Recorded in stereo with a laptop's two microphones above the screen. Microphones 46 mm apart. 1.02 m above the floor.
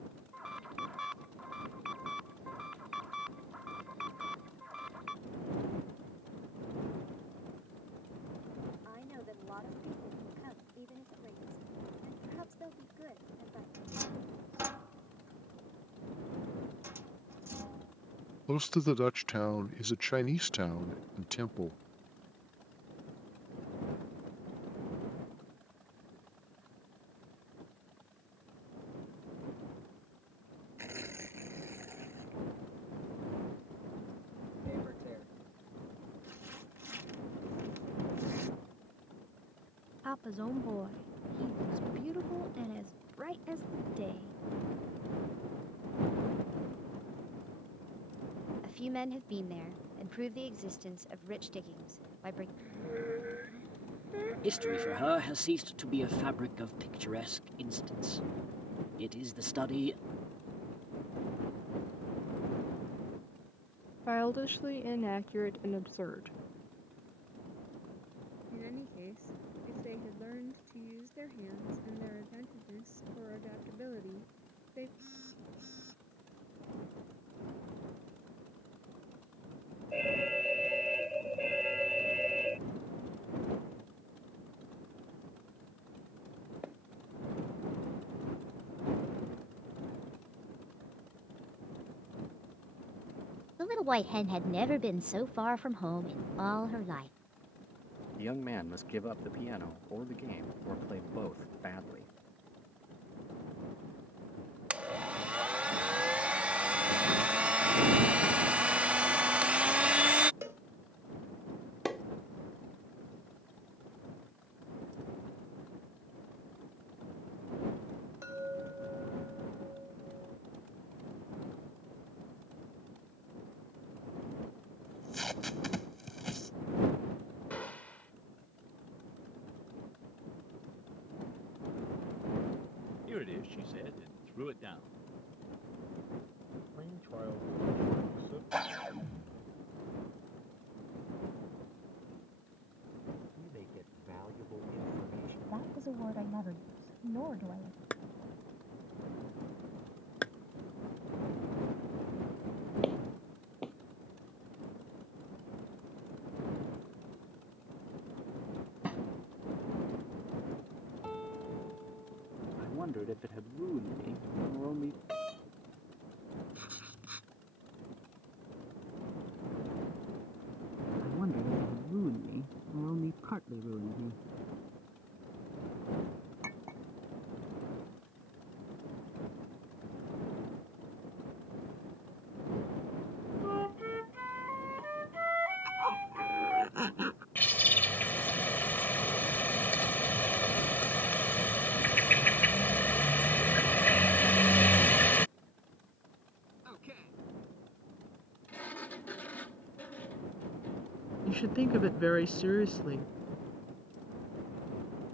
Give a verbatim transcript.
I know that a lot of people will come even if it rains, and perhaps they'll be good and right. Close to the Dutch town is a Chinese town and temple. Papa's own boy. He was beautiful and as bright as the day. A few men have been there and proved the existence of rich diggings by bringing... History for her has ceased to be a fabric of picturesque incidents. It is the study... childishly inaccurate and absurd. In any case, if they had learned to use their hands and their attentiveness or adaptability, they... The little white hen had never been so far from home in all her life. The young man must give up the piano or the game, or play both badly. Here it is, she said, and threw it down. Plain trial. We may get valuable information. That was a word I never use, nor do I ever. I wondered if it had ruined me, or only... I wondered if it had ruined me, or only partly ruined me. You should think of it very seriously.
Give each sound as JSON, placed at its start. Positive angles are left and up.
{"t": 0.3, "sound": "an alarm", "side_deg": -15}
{"t": 8.8, "sound": "a woman speaking", "side_deg": -75}
{"t": 13.7, "sound": "a cupboard door", "side_deg": -65}
{"t": 18.5, "sound": "a man speaking", "side_deg": 10}
{"t": 30.8, "sound": "tearing paper", "side_deg": -70}
{"t": 34.6, "sound": "tearing paper", "side_deg": -70}
{"t": 40.0, "sound": "a woman speaking", "side_deg": -25}
{"t": 48.6, "sound": "a woman speaking", "side_deg": -20}
{"t": 52.6, "sound": "a squeak", "side_deg": -40}
{"t": 54.4, "sound": "a man speaking", "side_deg": -25}
{"t": 64.1, "sound": "a woman speaking", "side_deg": 50}
{"t": 68.5, "sound": "a woman speaking", "side_deg": -65}
{"t": 75.0, "sound": "a phone buzzing", "side_deg": -65}
{"t": 79.9, "sound": "an alarm", "side_deg": -5}
{"t": 86.6, "sound": "footsteps", "side_deg": -40}
{"t": 93.6, "sound": "a woman speaking", "side_deg": -25}
{"t": 98.2, "sound": "a man speaking", "side_deg": 70}
{"t": 104.7, "sound": "a blender", "side_deg": -30}
{"t": 110.4, "sound": "a cowbell", "side_deg": -80}
{"t": 111.8, "sound": "a pop", "side_deg": 5}
{"t": 118.2, "sound": "a chime", "side_deg": -90}
{"t": 124.8, "sound": "tape being pulled", "side_deg": 5}
{"t": 127.5, "sound": "a gunshot", "side_deg": 35}
{"t": 133.1, "sound": "a man speaking", "side_deg": -20}
{"t": 136.6, "sound": "a man speaking", "side_deg": -50}
{"t": 138.5, "sound": "a whoosh", "side_deg": -20}
{"t": 143.4, "sound": "a man speaking", "side_deg": -65}
{"t": 145.5, "sound": "a woman speaking", "side_deg": -80}
{"t": 147.9, "sound": "chopping", "side_deg": 30}
{"t": 152.8, "sound": "footsteps", "side_deg": 10}
{"t": 158.8, "sound": "a snare drum", "side_deg": -35}
{"t": 161.0, "sound": "a piano", "side_deg": -15}
{"t": 162.6, "sound": "a man speaking", "side_deg": -30}
{"t": 165.1, "sound": "a doorbell", "side_deg": -15}
{"t": 166.5, "sound": "writing", "side_deg": -35}
{"t": 171.0, "sound": "a man speaking", "side_deg": -75}
{"t": 176.4, "sound": "a clink", "side_deg": -80}
{"t": 183.4, "sound": "a flute", "side_deg": -40}
{"t": 185.7, "sound": "a zipper", "side_deg": -55}
{"t": 187.3, "sound": "a bird", "side_deg": 50}
{"t": 196.7, "sound": "a man speaking", "side_deg": -35}
{"t": 198.5, "sound": "a sliding door", "side_deg": 45}
{"t": 201.2, "sound": "a woman speaking", "side_deg": 25}